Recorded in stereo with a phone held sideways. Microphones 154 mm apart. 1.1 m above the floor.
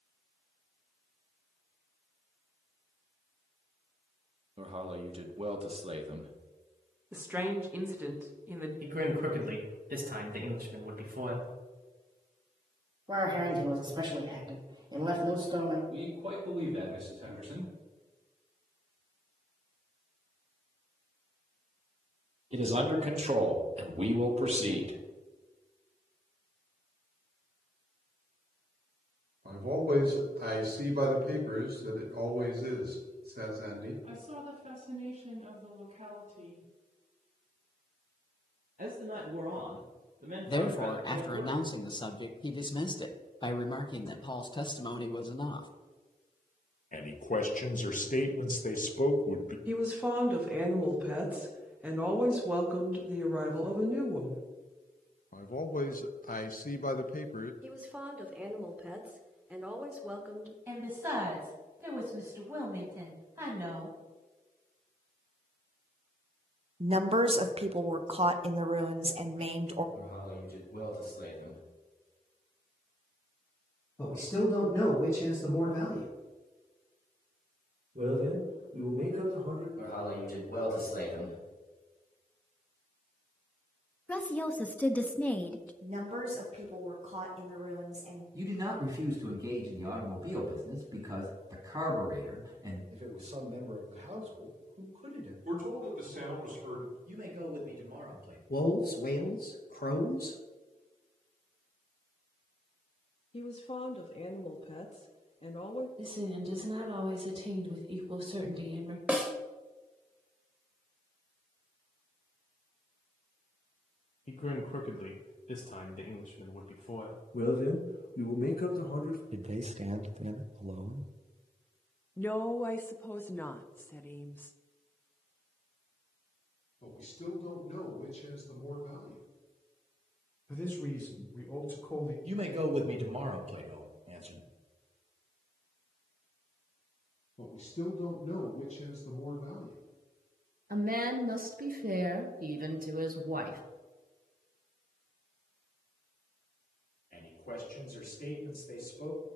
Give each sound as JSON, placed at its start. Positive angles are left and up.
{"t": 4.6, "sound": "a man speaking", "side_deg": -40, "distance_m": 1.0}
{"t": 7.1, "sound": "a woman speaking", "side_deg": -10, "distance_m": 1.2}
{"t": 8.8, "sound": "a man speaking", "side_deg": -70, "distance_m": 1.7}
{"t": 13.1, "sound": "a man speaking", "side_deg": -30, "distance_m": 1.9}
{"t": 15.9, "sound": "a man speaking", "side_deg": -50, "distance_m": 2.0}
{"t": 22.5, "sound": "a man speaking", "side_deg": -45, "distance_m": 1.2}
{"t": 29.4, "sound": "a man speaking", "side_deg": -85, "distance_m": 1.9}
{"t": 34.0, "sound": "a woman speaking", "side_deg": -45, "distance_m": 2.5}
{"t": 38.8, "sound": "a man speaking", "side_deg": -60, "distance_m": 1.2}
{"t": 40.5, "sound": "a woman speaking", "side_deg": 30, "distance_m": 0.7}
{"t": 46.9, "sound": "a man speaking", "side_deg": 60, "distance_m": 0.9}
{"t": 49.7, "sound": "a woman speaking", "side_deg": -10, "distance_m": 1.6}
{"t": 55.3, "sound": "a man speaking", "side_deg": 65, "distance_m": 0.7}
{"t": 57.6, "sound": "a woman speaking", "side_deg": -10, "distance_m": 1.0}
{"t": 60.7, "sound": "a woman speaking", "side_deg": -25, "distance_m": 1.5}
{"t": 66.8, "sound": "a woman speaking", "side_deg": -40, "distance_m": 0.7}
{"t": 70.0, "sound": "a man speaking", "side_deg": 80, "distance_m": 3.5}
{"t": 74.0, "sound": "a man speaking", "side_deg": 20, "distance_m": 1.7}
{"t": 78.0, "sound": "a man speaking", "side_deg": -50, "distance_m": 3.0}
{"t": 79.8, "sound": "a man speaking", "side_deg": 75, "distance_m": 4.0}
{"t": 84.1, "sound": "a woman speaking", "side_deg": 10, "distance_m": 0.6}
{"t": 85.8, "sound": "a woman speaking", "side_deg": -45, "distance_m": 1.3}
{"t": 88.3, "sound": "a man speaking", "side_deg": -30, "distance_m": 1.6}
{"t": 92.9, "sound": "a man speaking", "side_deg": -45, "distance_m": 1.8}
{"t": 95.5, "sound": "a man speaking", "side_deg": -60, "distance_m": 3.0}
{"t": 97.1, "sound": "a man speaking", "side_deg": -65, "distance_m": 2.0}
{"t": 98.5, "sound": "a man speaking", "side_deg": 75, "distance_m": 0.8}
{"t": 103.3, "sound": "a woman speaking", "side_deg": 45, "distance_m": 0.7}
{"t": 106.0, "sound": "a woman speaking", "side_deg": -35, "distance_m": 1.5}
{"t": 109.1, "sound": "a snare drum", "side_deg": -10, "distance_m": 1.1}
{"t": 114.3, "sound": "a man speaking", "side_deg": 50, "distance_m": 0.7}
{"t": 117.3, "sound": "a man speaking", "side_deg": 75, "distance_m": 0.8}
{"t": 119.3, "sound": "a man speaking", "side_deg": -45, "distance_m": 0.6}
{"t": 122.2, "sound": "a woman speaking", "side_deg": 15, "distance_m": 0.6}
{"t": 126.8, "sound": "a man speaking", "side_deg": 45, "distance_m": 2.5}
{"t": 130.5, "sound": "a man speaking", "side_deg": 10, "distance_m": 1.6}
{"t": 132.2, "sound": "a man speaking", "side_deg": -45, "distance_m": 1.2}
{"t": 137.4, "sound": "a man speaking", "side_deg": 45, "distance_m": 1.0}
{"t": 140.7, "sound": "a woman speaking", "side_deg": -70, "distance_m": 1.0}
{"t": 147.1, "sound": "a man speaking", "side_deg": 75, "distance_m": 2.0}